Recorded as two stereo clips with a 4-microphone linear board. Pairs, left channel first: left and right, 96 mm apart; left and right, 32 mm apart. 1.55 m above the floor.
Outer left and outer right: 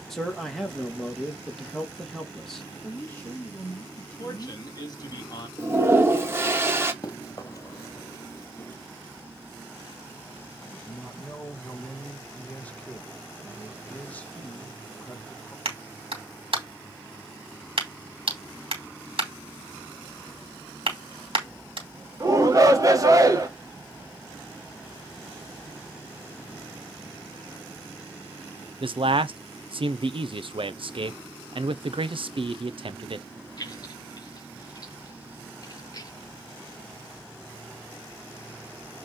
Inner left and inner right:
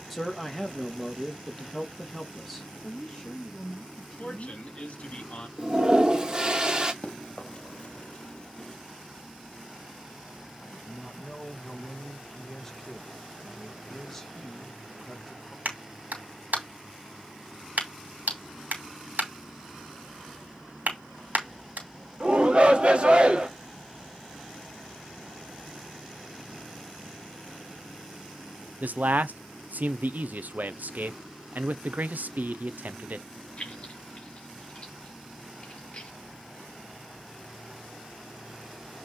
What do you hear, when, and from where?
0.1 s a man speaking: 5° left (ahead or behind), 2.5 m
2.8 s a woman speaking: 25° left (ahead or behind), 2 m
4.2 s a man speaking: 45° left (ahead or behind), 3.5 m
5.6 s a toilet flushing: 25° right (ahead or behind), 1.3 m
7.0 s running footsteps: 40° left (ahead or behind), 2 m; by 8.8 s 20° left (ahead or behind), 1.6 m
10.6 s a man speaking: 15° left (ahead or behind), 1.8 m
15.7 s a clap: 70° right (ahead or behind), 2.5 m
22.2 s a shout: 35° right (ahead or behind), 1.7 m
28.8 s a man speaking: 65° right (ahead or behind), 0.8 m
33.6 s keys jangling: 45° left (ahead or behind), 4 m